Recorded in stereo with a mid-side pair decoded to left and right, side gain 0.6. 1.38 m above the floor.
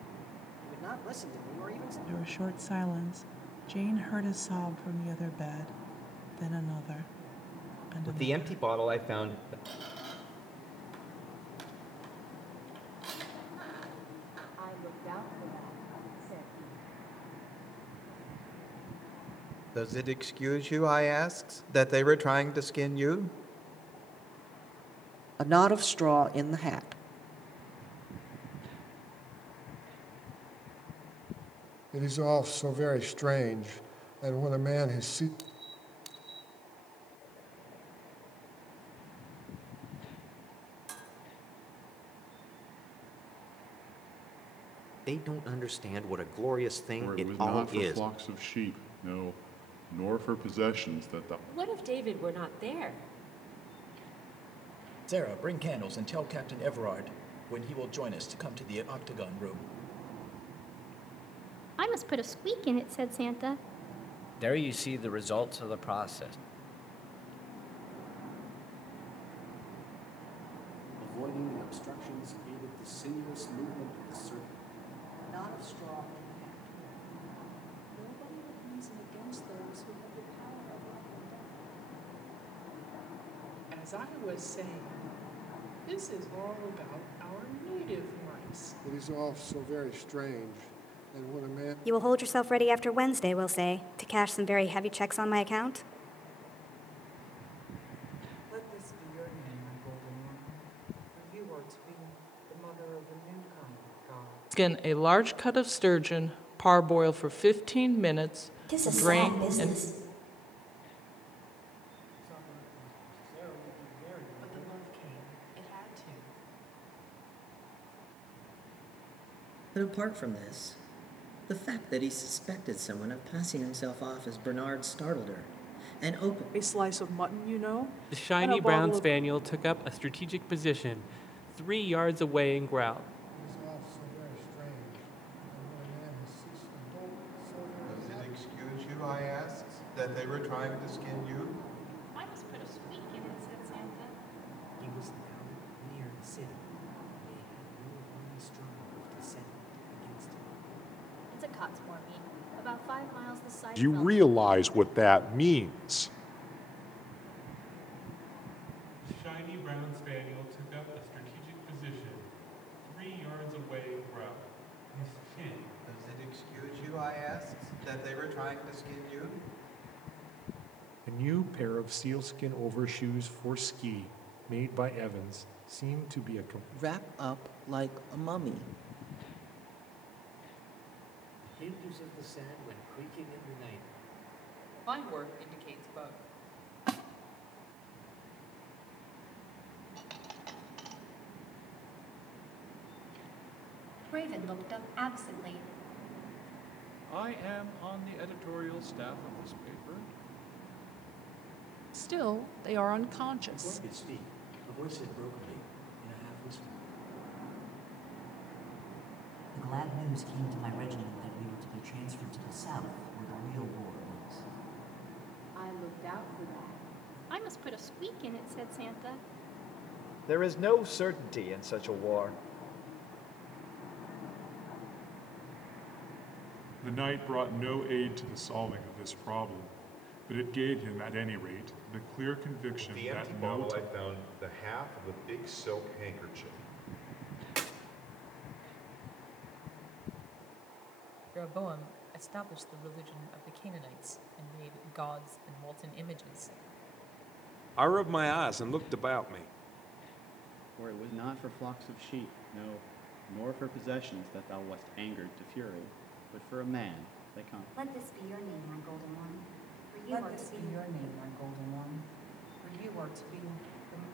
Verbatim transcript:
He would not listen to me or even... There was short silence. Jane heard a sob from the other bed, then another, and With another. The empty bottle I found... I looked out for that, said he. Does it excuse you, I asked, that they were trying to skin you? A knot of straw in the hat. It is all so very strange, and when a man has seen... They don't understand what a glorious thing it, it was all not for is. Flocks of sheep, no, nor for possessions that the... What if David were not there? Sarah, bring candles and tell Captain Everard when he will join us to come to the octagon room. I must put a squeak in it, said Santa. There you see the results of the process. Avoiding the obstructions aided the sinuous movement of the circuit. A knot of straw in the hat. Nobody would reason against those who have the power of life and death. As I was saying, this is all about our native mice. It is all so very strange. And when a man... You will hold yourself ready after Wednesday, we'll say, to cash some very heavy checks on my account? Let this be your name, Golden One. For you are to be the mother of a new kind of God. Again, a large cut of sturgeon, parboil for fifteen minutes, this is drain and... Business. But apart from this, the fact that he suspected someone of passing himself off as Bernard startled her, and opened a slice of mutton, you know? The shiny brown spaniel of... took up a strategic position, three yards away and growled. It is all so very strange, and when a man has ceased to hope, so very... Does it excuse you, I asked, that they were trying to skin you? I must put a squeak in it, said Santa. He was now near the city. They had no one strong enough to send against him. It's a Cottesmore meet, about five miles this side. Do you realize what that means? The shiny brown spaniel took up a strategic position, three yards away and growled. His chin. Does it excuse you, I asked, that they were trying to skin you? A new pair of sealskin overshoes for ski, made by Evans, seemed to be a... Wrap up like a mummy. Hinges of the sand went creaking in the night. Fine work indicates both. Raven looked up absently. I am on the editorial staff of this paper. Still, they are unconscious. Before he could speak, a voice said brokenly, in a half whisper. The glad news came to my regiment that we were to be transferred to the south, where the real war was. I looked out for that. I must put a squeak in it, said Santa. There is no certainty in such a war. The night brought no aid to the solving of this problem, but it gave him, at any rate, the clear conviction the that no... The empty bottle I found the half of a big silk handkerchief. Rehoboam established the religion of the Canaanites and made gods and molten images. I rubbed my eyes and looked about me. For it was not for flocks of sheep, no, nor for possessions that thou wast angered to fury, but for a man that comes. Let this be your name, my golden one. For you Let are this to be your name, my golden one. For you are to be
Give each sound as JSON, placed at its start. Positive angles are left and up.
{"t": 0.7, "sound": "a man speaking", "azimuth_deg": -50, "distance_m": 2.0}
{"t": 2.1, "sound": "a woman speaking", "azimuth_deg": 0, "distance_m": 1.0}
{"t": 8.1, "sound": "a man speaking", "azimuth_deg": -20, "distance_m": 1.1}
{"t": 9.7, "sound": "a squeak", "azimuth_deg": -45, "distance_m": 5.0}
{"t": 14.6, "sound": "a woman speaking", "azimuth_deg": -60, "distance_m": 1.9}
{"t": 19.8, "sound": "a man speaking", "azimuth_deg": -10, "distance_m": 1.0}
{"t": 25.4, "sound": "a woman speaking", "azimuth_deg": -25, "distance_m": 0.9}
{"t": 31.9, "sound": "a man speaking", "azimuth_deg": -5, "distance_m": 1.0}
{"t": 35.4, "sound": "a squeak", "azimuth_deg": -25, "distance_m": 2.0}
{"t": 40.9, "sound": "dishes clattering", "azimuth_deg": -55, "distance_m": 6.5}
{"t": 45.1, "sound": "a man speaking", "azimuth_deg": -15, "distance_m": 0.9}
{"t": 47.0, "sound": "a man speaking", "azimuth_deg": -60, "distance_m": 1.2}
{"t": 51.5, "sound": "a woman speaking", "azimuth_deg": -50, "distance_m": 2.5}
{"t": 55.1, "sound": "a man speaking", "azimuth_deg": -35, "distance_m": 1.8}
{"t": 61.8, "sound": "a woman speaking", "azimuth_deg": -30, "distance_m": 0.6}
{"t": 64.4, "sound": "a man speaking", "azimuth_deg": 25, "distance_m": 0.8}
{"t": 71.0, "sound": "a man speaking", "azimuth_deg": -55, "distance_m": 2.5}
{"t": 75.2, "sound": "a woman speaking", "azimuth_deg": -70, "distance_m": 9.5}
{"t": 77.9, "sound": "a woman speaking", "azimuth_deg": -65, "distance_m": 4.5}
{"t": 83.7, "sound": "a woman speaking", "azimuth_deg": -50, "distance_m": 3.0}
{"t": 88.8, "sound": "a man speaking", "azimuth_deg": -40, "distance_m": 1.3}
{"t": 91.8, "sound": "a woman speaking", "azimuth_deg": 10, "distance_m": 0.7}
{"t": 98.5, "sound": "a woman speaking", "azimuth_deg": -50, "distance_m": 4.0}
{"t": 104.5, "sound": "a woman speaking", "azimuth_deg": 0, "distance_m": 0.8}
{"t": 108.7, "sound": "a woman speaking", "azimuth_deg": -65, "distance_m": 9.5}
{"t": 112.2, "sound": "a man speaking", "azimuth_deg": -50, "distance_m": 5.5}
{"t": 114.4, "sound": "a woman speaking", "azimuth_deg": -65, "distance_m": 8.5}
{"t": 119.8, "sound": "a man speaking", "azimuth_deg": -30, "distance_m": 2.5}
{"t": 126.5, "sound": "a woman speaking", "azimuth_deg": -30, "distance_m": 1.1}
{"t": 128.1, "sound": "a man speaking", "azimuth_deg": 5, "distance_m": 0.7}
{"t": 133.3, "sound": "a man speaking", "azimuth_deg": -50, "distance_m": 8.0}
{"t": 137.9, "sound": "a man speaking", "azimuth_deg": -65, "distance_m": 9.5}
{"t": 142.2, "sound": "a woman speaking", "azimuth_deg": -60, "distance_m": 8.5}
{"t": 144.8, "sound": "a man speaking", "azimuth_deg": -55, "distance_m": 4.0}
{"t": 151.3, "sound": "a woman speaking", "azimuth_deg": -50, "distance_m": 3.5}
{"t": 153.8, "sound": "a man speaking", "azimuth_deg": 15, "distance_m": 0.5}
{"t": 159.0, "sound": "a man speaking", "azimuth_deg": -65, "distance_m": 10.0}
{"t": 165.9, "sound": "a man speaking", "azimuth_deg": -65, "distance_m": 7.0}
{"t": 171.1, "sound": "a man speaking", "azimuth_deg": -65, "distance_m": 1.3}
{"t": 176.7, "sound": "a woman speaking", "azimuth_deg": -50, "distance_m": 1.1}
{"t": 181.4, "sound": "a man speaking", "azimuth_deg": -55, "distance_m": 4.5}
{"t": 184.9, "sound": "a woman speaking", "azimuth_deg": -45, "distance_m": 3.5}
{"t": 186.9, "sound": "a splash", "azimuth_deg": -65, "distance_m": 1.7}
{"t": 189.9, "sound": "a dropped coin", "azimuth_deg": -65, "distance_m": 3.0}
{"t": 194.1, "sound": "a woman speaking", "azimuth_deg": -45, "distance_m": 4.0}
{"t": 197.1, "sound": "a man speaking", "azimuth_deg": -60, "distance_m": 1.8}
{"t": 201.9, "sound": "a woman speaking", "azimuth_deg": -70, "distance_m": 0.6}
{"t": 203.5, "sound": "a man speaking", "azimuth_deg": -65, "distance_m": 3.5}
{"t": 209.5, "sound": "a man speaking", "azimuth_deg": -50, "distance_m": 9.5}
{"t": 215.6, "sound": "a woman speaking", "azimuth_deg": -55, "distance_m": 2.5}
{"t": 217.3, "sound": "a woman speaking", "azimuth_deg": -45, "distance_m": 1.7}
{"t": 220.3, "sound": "a man speaking", "azimuth_deg": 60, "distance_m": 0.7}
{"t": 226.8, "sound": "a man speaking", "azimuth_deg": -30, "distance_m": 2.0}
{"t": 232.8, "sound": "a man speaking", "azimuth_deg": -55, "distance_m": 5.5}
{"t": 237.6, "sound": "a clap", "azimuth_deg": -65, "distance_m": 2.0}
{"t": 241.3, "sound": "a woman speaking", "azimuth_deg": -25, "distance_m": 1.7}
{"t": 247.8, "sound": "a man speaking", "azimuth_deg": -20, "distance_m": 0.9}
{"t": 250.8, "sound": "a man speaking", "azimuth_deg": -50, "distance_m": 1.0}
{"t": 257.8, "sound": "a woman speaking", "azimuth_deg": -50, "distance_m": 4.5}
{"t": 260.1, "sound": "a woman speaking", "azimuth_deg": -70, "distance_m": 5.0}